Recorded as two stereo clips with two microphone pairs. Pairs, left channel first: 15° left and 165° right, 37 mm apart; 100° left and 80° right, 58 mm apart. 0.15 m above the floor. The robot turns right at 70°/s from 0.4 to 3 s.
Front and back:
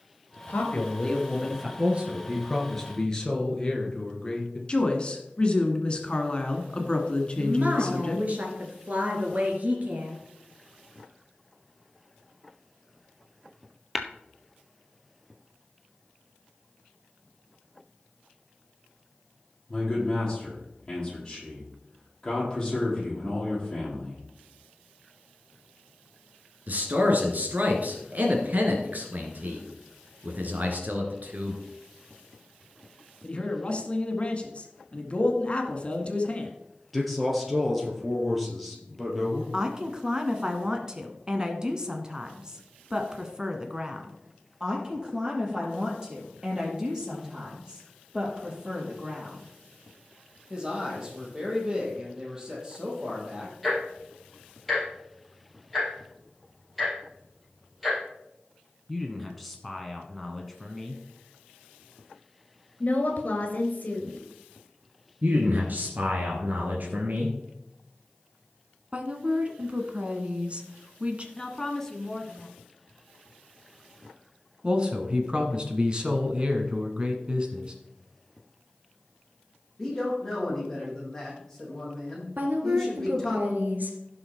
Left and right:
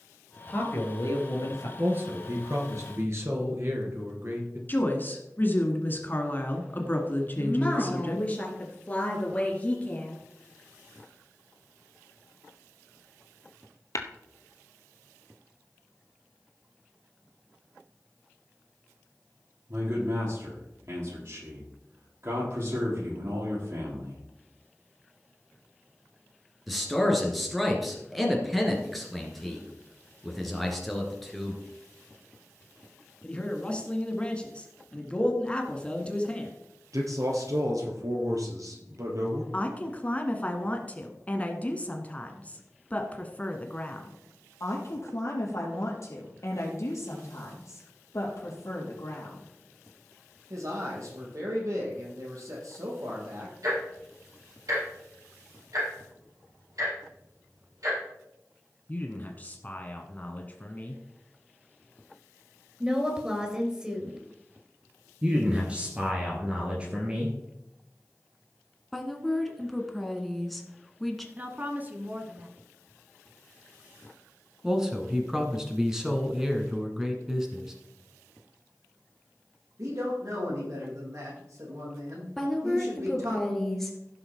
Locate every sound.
0.5 s a man speaking: 35° left, 2.5 m; by 1.7 s 120° left, 2.5 m
1.8 s a man speaking: 140° right, 2.5 m; by 4.6 s 55° right, 2.5 m
4.7 s a woman speaking: 60° left, 1.8 m
7.4 s a woman speaking: 160° left, 2.5 m
13.9 s tapping: 110° left, 1.1 m
19.7 s a man speaking: 55° right, 7 m
26.7 s a man speaking: 170° right, 2.5 m
33.2 s a man speaking: 35° left, 1.7 m
36.9 s a man speaking: 75° right, 3 m
39.5 s a woman speaking: 145° left, 1.4 m
44.6 s a woman speaking: 130° left, 4 m
50.5 s a man speaking: 100° right, 4.5 m
53.6 s ticking: 75° right, 5 m
58.9 s a man speaking: 105° left, 1.2 m
62.8 s a woman speaking: 10° right, 2.5 m
65.2 s a man speaking: 150° right, 2 m
68.9 s a woman speaking: 170° right, 1.4 m
71.4 s a woman speaking: 50° right, 1.6 m
74.6 s a man speaking: 150° right, 1.7 m
79.8 s a man speaking: 65° right, 7 m
82.4 s a woman speaking: 175° right, 2.5 m